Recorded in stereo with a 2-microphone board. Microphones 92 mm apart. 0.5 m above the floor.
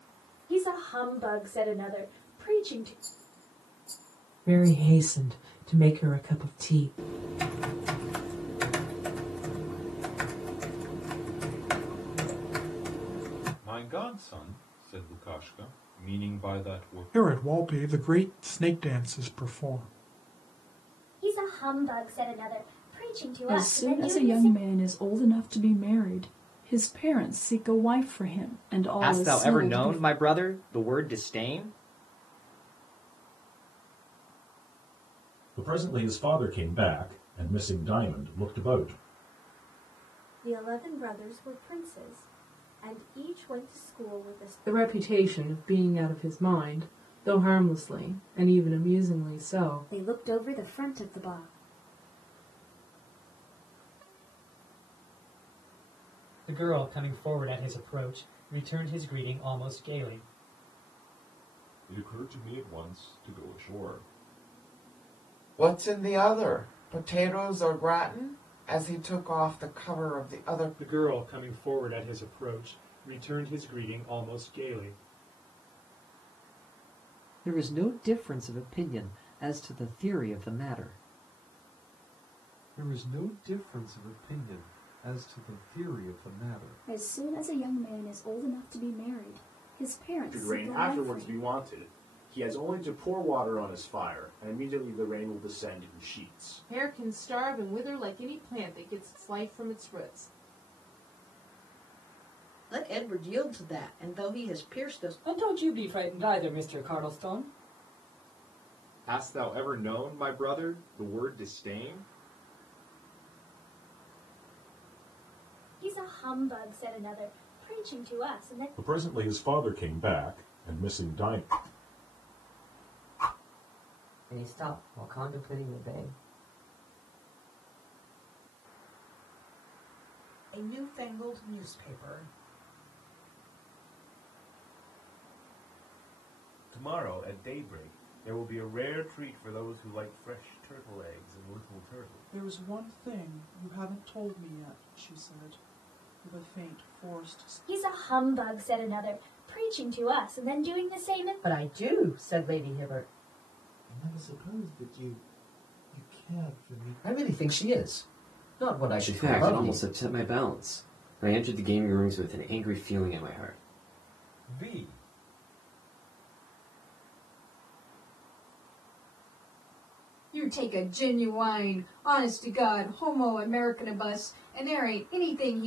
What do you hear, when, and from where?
0.5 s a woman speaking: 65° right (ahead or behind), 2.0 m
3.0 s a rattle: 65° right (ahead or behind), 1.3 m
4.5 s a woman speaking: 45° right (ahead or behind), 2.5 m
7.0 s typing on a keyboard: 5° right (ahead or behind), 0.8 m
13.6 s a man speaking: 20° left (ahead or behind), 1.4 m
17.1 s a man speaking: centre (ahead or behind), 0.7 m
21.2 s a woman speaking: 50° right (ahead or behind), 2.5 m
23.5 s a woman speaking: 15° left (ahead or behind), 0.7 m
29.0 s a man speaking: 15° left (ahead or behind), 0.7 m
35.6 s a man speaking: 65° right (ahead or behind), 2.5 m
40.4 s a woman speaking: 55° right (ahead or behind), 3 m
44.7 s a woman speaking: 35° right (ahead or behind), 1.2 m
49.9 s a woman speaking: 35° left (ahead or behind), 1.1 m
56.5 s a man speaking: 65° right (ahead or behind), 3.5 m
61.9 s a man speaking: 65° right (ahead or behind), 2 m
65.6 s a woman speaking: 15° left (ahead or behind), 1.6 m
70.8 s a man speaking: 70° right (ahead or behind), 3.5 m
77.5 s a man speaking: 5° right (ahead or behind), 0.6 m
82.8 s a man speaking: 50° right (ahead or behind), 3 m
86.9 s a woman speaking: 25° left (ahead or behind), 1.4 m
90.3 s a man speaking: 50° right (ahead or behind), 1.4 m
96.7 s a woman speaking: 40° right (ahead or behind), 1.2 m
102.7 s a woman speaking: 5° right (ahead or behind), 1.4 m
105.2 s a man speaking: 70° right (ahead or behind), 2.5 m
109.1 s a man speaking: 50° right (ahead or behind), 1.1 m
115.8 s a woman speaking: 65° right (ahead or behind), 2 m
118.8 s a man speaking: 50° right (ahead or behind), 3.5 m
121.5 s a whoosh: 35° left (ahead or behind), 1.3 m
124.3 s a man speaking: 45° right (ahead or behind), 3 m
130.5 s a woman speaking: 50° right (ahead or behind), 3.5 m
136.7 s a man speaking: 30° left (ahead or behind), 1.7 m
142.3 s a woman speaking: 65° right (ahead or behind), 3 m
147.7 s a woman speaking: 60° right (ahead or behind), 2.0 m
151.4 s a woman speaking: 50° right (ahead or behind), 2.5 m
153.9 s a man speaking: 35° right (ahead or behind), 3 m
157.0 s a man speaking: 55° left (ahead or behind), 1.8 m
159.1 s a man speaking: 35° right (ahead or behind), 0.8 m
164.5 s a man speaking: 40° right (ahead or behind), 3 m
170.3 s a woman speaking: 40° left (ahead or behind), 2.0 m